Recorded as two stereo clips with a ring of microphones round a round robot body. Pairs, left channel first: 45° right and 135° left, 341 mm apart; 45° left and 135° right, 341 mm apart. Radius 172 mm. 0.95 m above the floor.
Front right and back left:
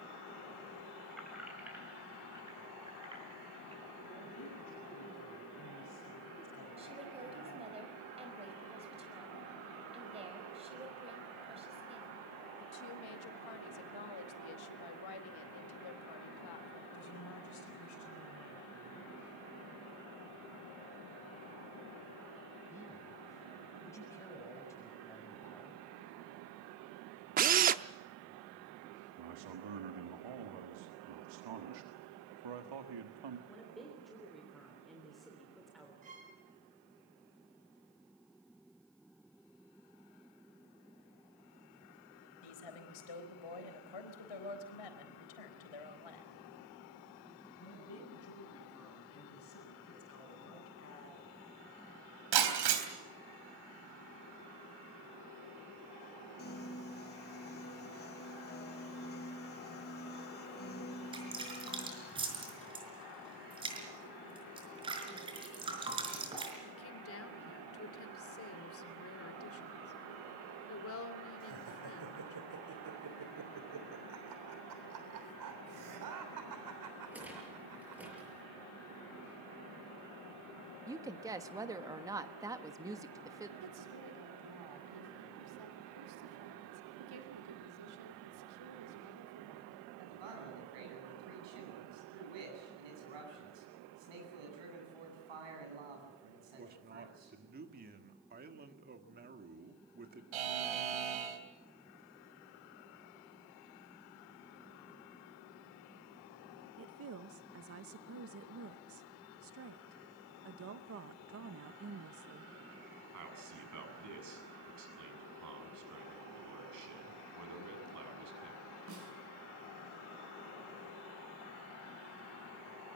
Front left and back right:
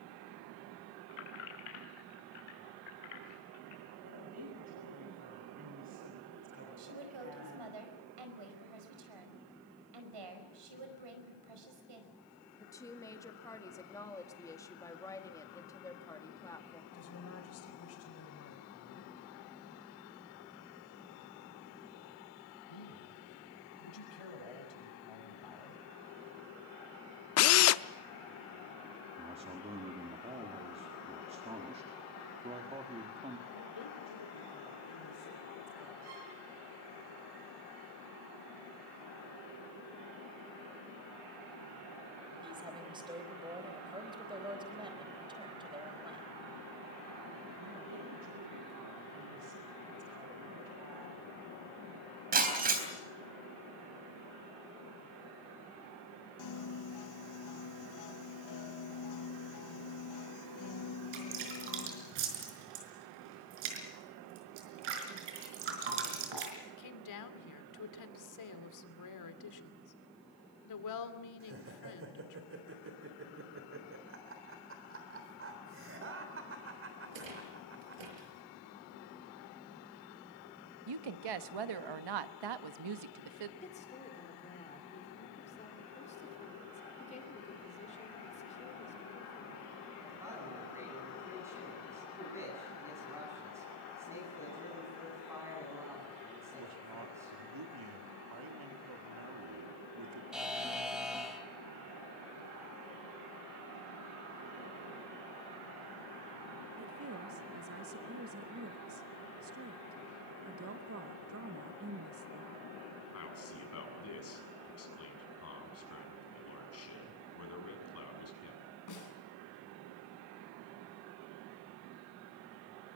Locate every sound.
1.1 s keys jangling: 45° left, 3.5 m; by 3.9 s 60° left, 7 m
4.0 s a woman speaking: 90° right, 6.5 m
6.8 s a woman speaking: 150° right, 5 m
12.6 s a woman speaking: 35° right, 2 m
16.9 s a woman speaking: 5° right, 4.5 m
22.7 s a man speaking: 35° left, 7 m
27.4 s a drill: 75° left, 0.6 m
29.2 s a man speaking: 150° left, 1.6 m
33.5 s a woman speaking: 45° left, 3.5 m
36.0 s a violin: 155° right, 4 m
42.4 s a man speaking: 60° right, 4 m
47.6 s a woman speaking: 95° right, 9.5 m
52.3 s breaking glass: 160° left, 3.5 m
56.4 s a piano: 15° left, 0.9 m
61.1 s dripping: 150° right, 5 m
66.7 s a woman speaking: 5° left, 2.5 m
71.4 s laughter: 170° left, 3.5 m
77.1 s a rattle: 140° right, 6 m
80.9 s a woman speaking: 145° right, 1.3 m
83.6 s a woman speaking: 115° left, 3 m
90.0 s a man speaking: 145° left, 9.5 m
96.5 s a man speaking: 160° right, 2 m
100.3 s a buzzer: 135° left, 3 m
106.8 s a woman speaking: straight behind, 0.9 m
113.1 s a man speaking: 95° left, 7 m
118.9 s a snare drum: 85° left, 6 m